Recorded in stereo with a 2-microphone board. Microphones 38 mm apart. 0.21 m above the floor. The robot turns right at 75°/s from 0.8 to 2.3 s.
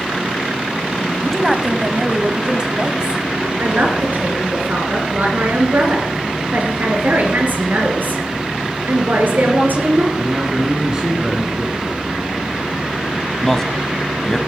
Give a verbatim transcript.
You do not think that Millie will begin to lace? I love the king, your father, like my own brother, but he had a very handsome nose. And what is there wanting in that? Mask. Yep.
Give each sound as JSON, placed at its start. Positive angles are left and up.
{"t": 1.2, "sound": "a woman speaking", "side_deg": 10, "distance_m": 1.2}
{"t": 3.6, "sound": "a man speaking", "side_deg": -55, "distance_m": 3.0}
{"t": 10.2, "sound": "a man speaking", "side_deg": -20, "distance_m": 2.0}
{"t": 13.4, "sound": "a man speaking", "side_deg": 10, "distance_m": 1.1}